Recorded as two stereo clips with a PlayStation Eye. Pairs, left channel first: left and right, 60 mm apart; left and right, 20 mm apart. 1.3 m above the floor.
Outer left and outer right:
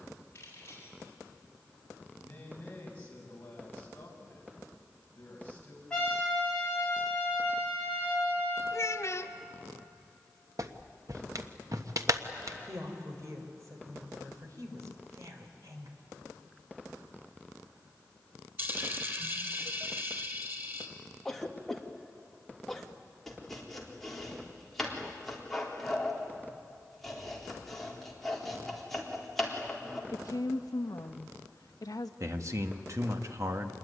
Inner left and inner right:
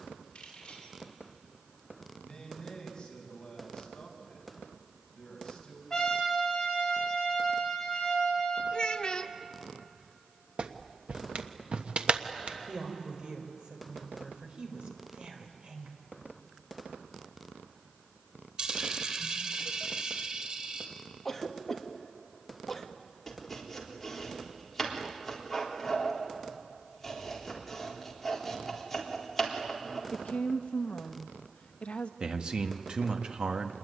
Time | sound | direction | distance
0.3 | keys jangling | 45° left (ahead or behind) | 8 m
2.2 | a man speaking | 30° left (ahead or behind) | 7 m
5.9 | a trumpet | 15° left (ahead or behind) | 8 m
8.7 | a child speaking | 50° left (ahead or behind) | 1.1 m
10.6 | a clap | 65° right (ahead or behind) | 1.2 m
12.7 | a woman speaking | 60° right (ahead or behind) | 4.5 m
18.6 | a dropped coin | 40° right (ahead or behind) | 3.5 m
21.2 | a cough | 5° left (ahead or behind) | 2 m
23.3 | chopping | 5° left (ahead or behind) | 3.5 m
30.1 | a woman speaking | 80° left | 1.2 m
32.2 | a man speaking | 55° right (ahead or behind) | 1.8 m